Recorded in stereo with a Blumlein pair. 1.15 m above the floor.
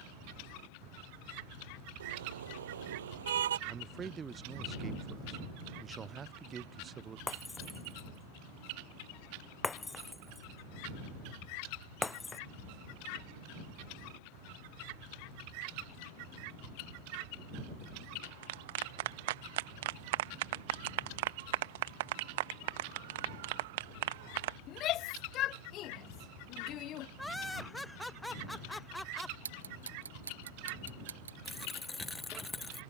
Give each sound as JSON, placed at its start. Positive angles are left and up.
{"t": 2.0, "sound": "a car horn", "azimuth_deg": -65}
{"t": 3.7, "sound": "a man speaking", "azimuth_deg": -20}
{"t": 7.3, "sound": "breaking glass", "azimuth_deg": 10}
{"t": 18.2, "sound": "a clap", "azimuth_deg": -55}
{"t": 24.7, "sound": "a shout", "azimuth_deg": 35}
{"t": 27.2, "sound": "laughter", "azimuth_deg": 5}
{"t": 29.4, "sound": "ticking", "azimuth_deg": -70}
{"t": 31.4, "sound": "a dropped coin", "azimuth_deg": 10}